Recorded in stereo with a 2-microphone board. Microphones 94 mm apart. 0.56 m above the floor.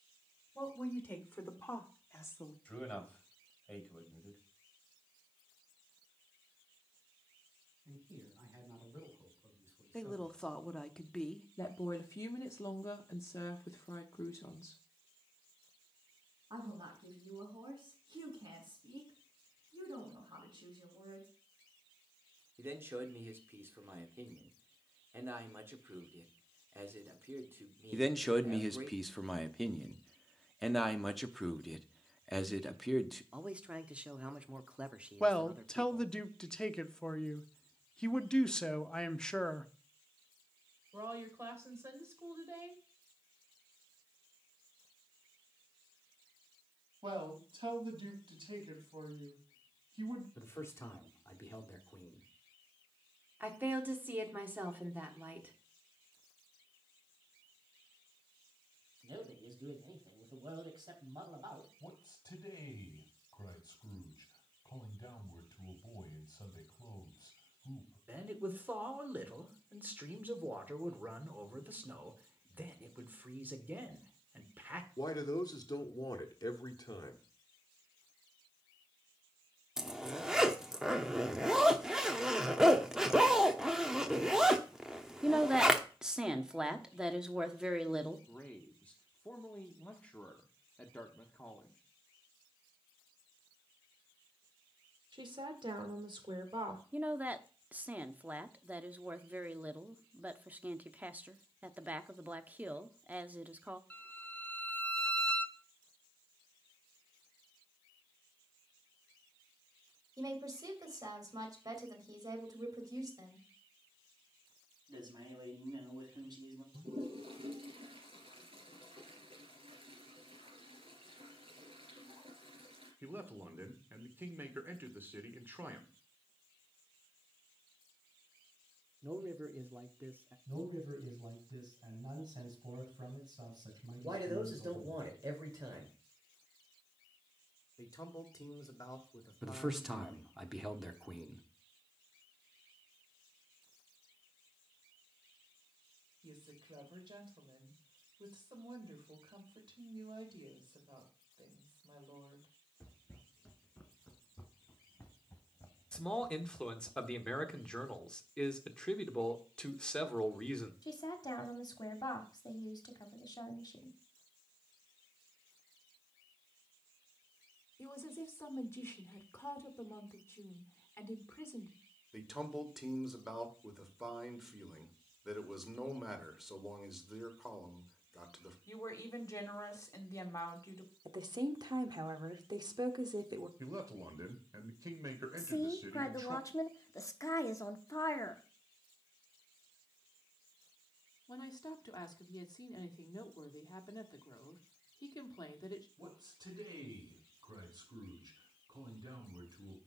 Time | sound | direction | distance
0.6 | a woman speaking | 20° left (ahead or behind) | 2.5 m
2.6 | a man speaking | 10° left (ahead or behind) | 3 m
7.8 | a man speaking | 30° right (ahead or behind) | 4 m
9.9 | a woman speaking | 5° left (ahead or behind) | 0.7 m
11.6 | a woman speaking | 30° left (ahead or behind) | 0.8 m
16.5 | a woman speaking | 50° right (ahead or behind) | 4.5 m
22.6 | a man speaking | 25° right (ahead or behind) | 1.4 m
27.9 | a man speaking | centre (ahead or behind) | 0.6 m
33.3 | a man speaking | 15° right (ahead or behind) | 0.7 m
35.2 | a man speaking | 5° left (ahead or behind) | 0.6 m
40.9 | a woman speaking | 30° right (ahead or behind) | 2.5 m
47.0 | a man speaking | 65° right (ahead or behind) | 3.5 m
50.4 | a man speaking | 30° left (ahead or behind) | 1.6 m
53.4 | a woman speaking | 20° right (ahead or behind) | 1.7 m
59.0 | a man speaking | 50° right (ahead or behind) | 3.5 m
61.8 | a man speaking | 35° left (ahead or behind) | 2 m
68.1 | a man speaking | 20° right (ahead or behind) | 1.5 m
75.0 | a man speaking | 45° left (ahead or behind) | 1.3 m
79.8 | a zipper | 5° right (ahead or behind) | 0.9 m
85.2 | a woman speaking | 10° right (ahead or behind) | 1.0 m
88.3 | a man speaking | 15° left (ahead or behind) | 1.0 m
95.1 | a woman speaking | 60° right (ahead or behind) | 1.8 m
96.9 | a woman speaking | 20° right (ahead or behind) | 0.7 m
103.9 | a violin | 15° left (ahead or behind) | 0.6 m
110.2 | a woman speaking | 45° right (ahead or behind) | 2.5 m
114.9 | a man speaking | 50° right (ahead or behind) | 5 m
116.7 | a toilet flushing | 80° right | 3 m
123.0 | a man speaking | 25° right (ahead or behind) | 1.4 m
129.0 | a man speaking | 25° right (ahead or behind) | 0.8 m
130.5 | a man speaking | 50° right (ahead or behind) | 5.5 m
134.0 | a man speaking | 45° right (ahead or behind) | 1.9 m
137.8 | a man speaking | 40° left (ahead or behind) | 1.5 m
139.4 | a man speaking | 5° right (ahead or behind) | 1.0 m
146.2 | a woman speaking | 60° right (ahead or behind) | 2.5 m
152.8 | footsteps | 15° left (ahead or behind) | 3.5 m
155.9 | a man speaking | 10° left (ahead or behind) | 1.2 m
160.8 | a woman speaking | 45° left (ahead or behind) | 1.6 m
167.8 | a woman speaking | 25° left (ahead or behind) | 1.6 m
172.1 | a man speaking | 5° right (ahead or behind) | 1.7 m
178.7 | a woman speaking | 35° left (ahead or behind) | 1.7 m
181.1 | a woman speaking | 50° right (ahead or behind) | 1.0 m
183.6 | a man speaking | 40° right (ahead or behind) | 1.7 m
185.4 | a woman speaking | 35° left (ahead or behind) | 0.9 m
191.3 | a woman speaking | 45° left (ahead or behind) | 1.2 m
196.0 | a man speaking | 50° right (ahead or behind) | 5 m